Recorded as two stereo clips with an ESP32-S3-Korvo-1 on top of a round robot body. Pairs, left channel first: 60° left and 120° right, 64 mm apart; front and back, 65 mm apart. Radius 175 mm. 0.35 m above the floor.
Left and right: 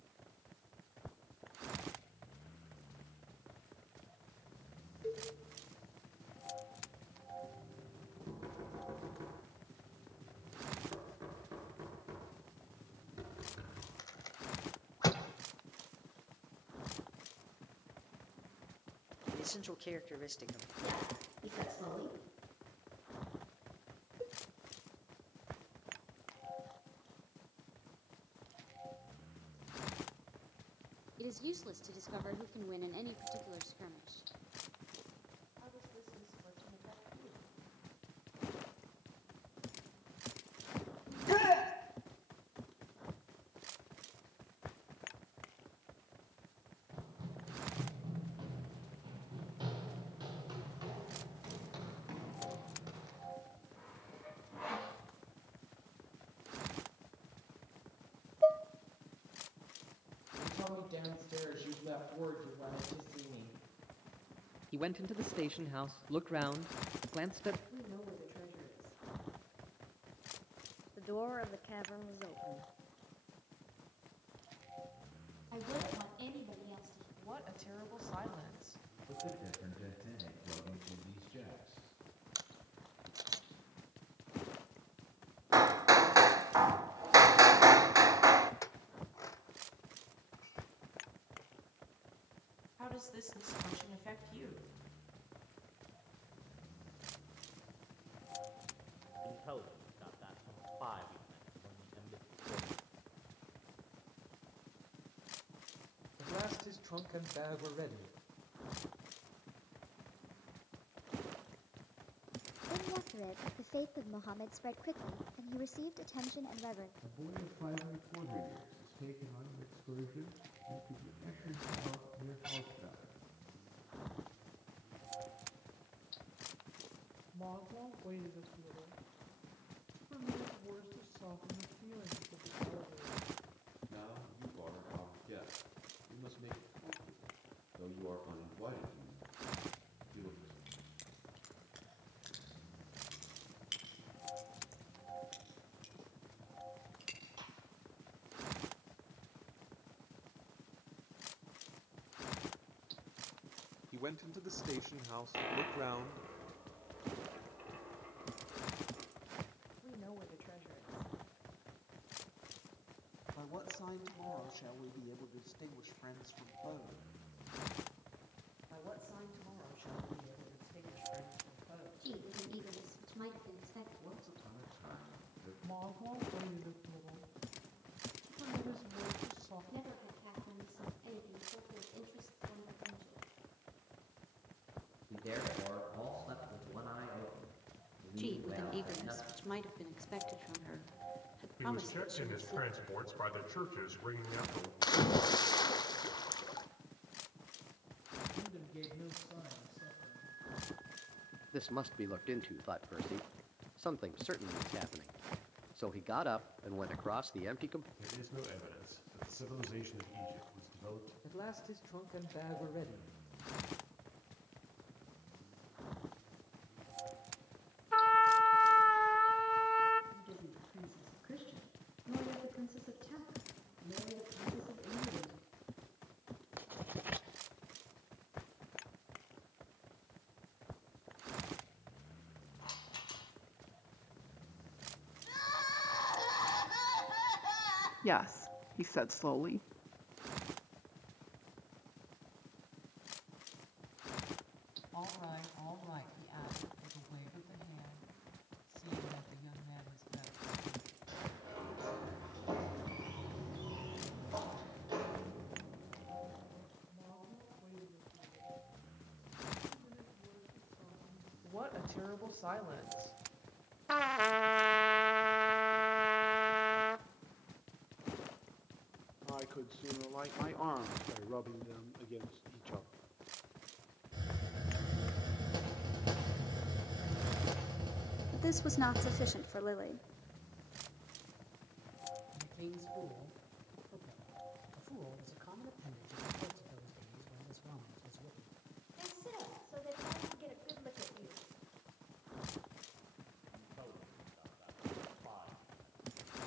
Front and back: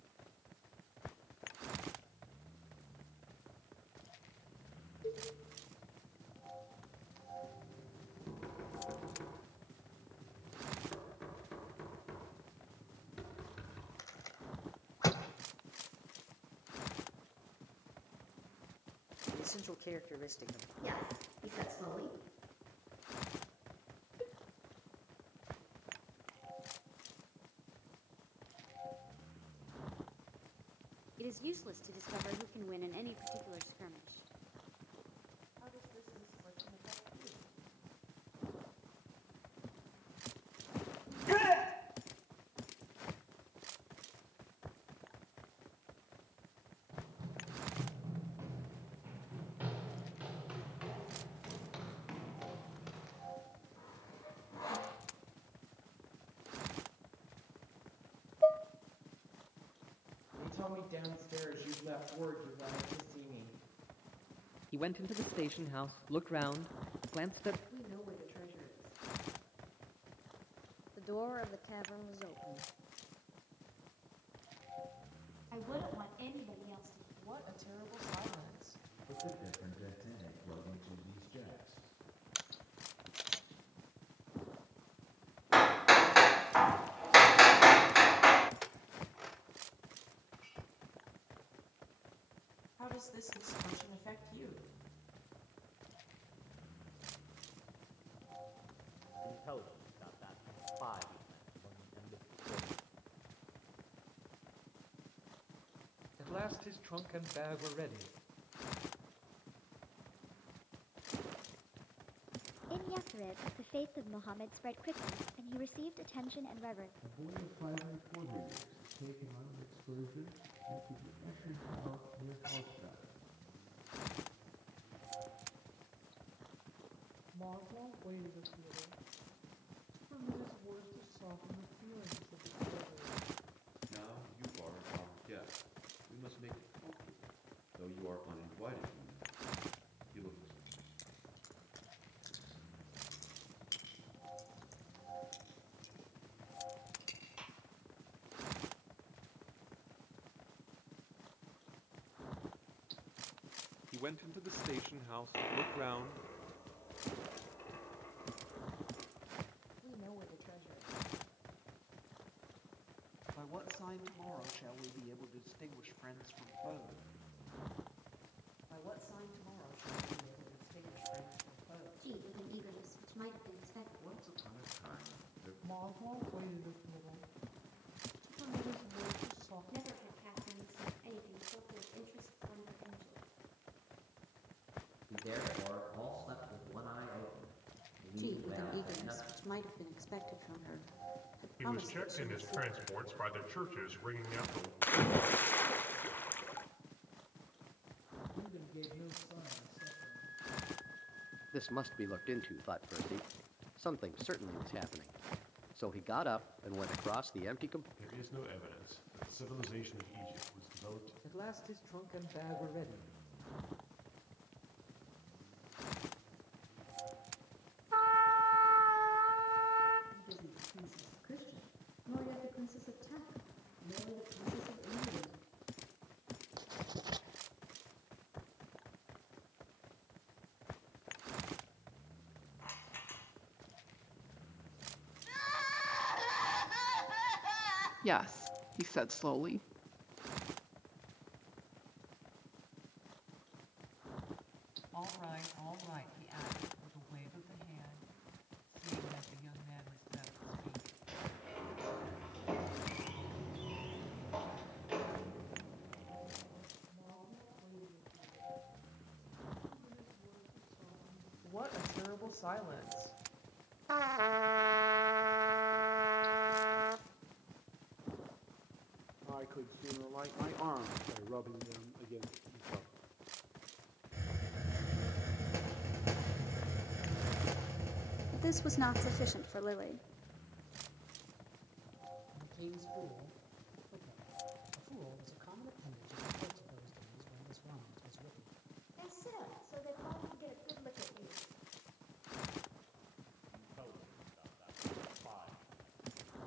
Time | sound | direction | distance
5.0 | a cowbell | 30° right | 6.5 m
7.4 | knocking | 80° right | 9 m
14.0 | a rattle | 35° left | 2 m
19.3 | a man speaking | 30° right | 2 m
20.8 | a woman speaking | 125° right | 10 m
24.2 | a cowbell | 70° right | 0.6 m
31.2 | a woman speaking | 130° right | 1.3 m
35.6 | a woman speaking | 120° right | 3.5 m
41.1 | a shout | 65° left | 3 m
46.9 | running footsteps | 155° right | 3 m
53.8 | sawing | 40° right | 6.5 m
58.4 | dishes clattering | 55° right | 0.8 m
60.4 | a woman speaking | 125° right | 9 m
64.7 | a man speaking | 55° right | 1.0 m
67.7 | a woman speaking | 65° right | 7 m
71.0 | a woman speaking | 15° left | 1.3 m
75.5 | a woman speaking | 125° right | 5 m
77.2 | a woman speaking | 160° left | 4 m
79.1 | a man speaking | 45° right | 6.5 m
82.3 | a camera shutter | 95° right | 0.8 m
85.5 | hammering | 90° right | 0.7 m
88.6 | a clink | 90° left | 1.5 m
92.8 | a woman speaking | 40° right | 5.5 m
99.2 | a man speaking | 45° right | 1.9 m
106.2 | a man speaking | 110° right | 3 m
112.7 | a woman speaking | 65° left | 1.1 m
117.0 | a man speaking | 165° right | 4 m
122.4 | a guitar | 40° right | 2.5 m
127.3 | a woman speaking | 170° right | 2.5 m
133.9 | a man speaking | 105° right | 8 m
140.7 | crushing | 40° right | 6 m
147.4 | a gunshot | 105° right | 2.0 m
153.9 | a man speaking | 130° right | 1.3 m
155.3 | a dropped coin | 55° right | 2.5 m
159.8 | a woman speaking | straight ahead | 3 m
163.3 | a woman speaking | 75° left | 4 m
168.7 | a woman speaking | 55° right | 4 m
172.0 | a woman speaking | 135° right | 8 m
174.0 | a man speaking | 100° right | 6.5 m
175.6 | a woman speaking | 145° right | 3.5 m
179.7 | a woman speaking | 125° right | 9 m
185.1 | a man speaking | 135° right | 7.5 m
188.2 | a woman speaking | 20° right | 2.5 m
191.6 | a man speaking | 75° left | 4.5 m
194.8 | a splash | 60° left | 0.9 m
198.3 | a man speaking | 30° right | 8 m
199.8 | a flute | 105° right | 3 m
201.5 | a man speaking | 60° right | 1.1 m
208.0 | a man speaking | 65° right | 5.5 m
211.2 | a man speaking | 35° left | 2 m
217.9 | a trumpet | 145° left | 0.8 m
220.1 | a woman speaking | 45° right | 5.5 m
226.6 | writing | straight behind | 1.1 m
232.6 | a rattle | 60° left | 0.6 m
235.3 | crying | 80° left | 2 m
238.0 | a woman speaking | 75° left | 1.0 m
244.9 | a woman speaking | 70° left | 4.5 m
251.1 | a sliding door | 100° right | 8 m
256.9 | a woman speaking | 170° right | 5.5 m
261.4 | a woman speaking | 55° right | 4 m
263.9 | a trumpet | 160° left | 0.6 m
269.2 | a man speaking | 135° left | 2 m
274.1 | a hiss | 130° right | 5 m
278.3 | a woman speaking | 30° left | 1.4 m
282.3 | a man speaking | 165° right | 4 m
289.0 | a woman speaking | 45° right | 3.5 m
293.5 | a man speaking | 130° right | 3.5 m